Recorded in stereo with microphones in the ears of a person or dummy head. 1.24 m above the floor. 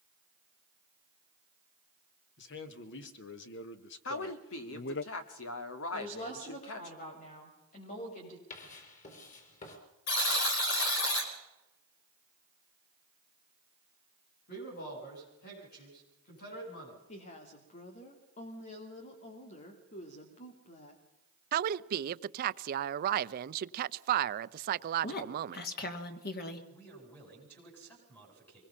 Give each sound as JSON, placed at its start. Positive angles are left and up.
{"t": 2.4, "sound": "a man speaking", "side_deg": 70, "distance_m": 2.5}
{"t": 4.0, "sound": "a woman speaking", "side_deg": 85, "distance_m": 2.5}
{"t": 5.9, "sound": "a woman speaking", "side_deg": 40, "distance_m": 6.5}
{"t": 8.5, "sound": "writing", "side_deg": 45, "distance_m": 4.5}
{"t": 10.1, "sound": "a buzzer", "side_deg": 65, "distance_m": 3.5}
{"t": 14.5, "sound": "a man speaking", "side_deg": 50, "distance_m": 9.5}
{"t": 17.1, "sound": "a woman speaking", "side_deg": 35, "distance_m": 2.5}
{"t": 21.5, "sound": "a woman speaking", "side_deg": -50, "distance_m": 0.7}
{"t": 25.0, "sound": "a woman speaking", "side_deg": 60, "distance_m": 2.5}
{"t": 26.7, "sound": "a man speaking", "side_deg": 10, "distance_m": 9.0}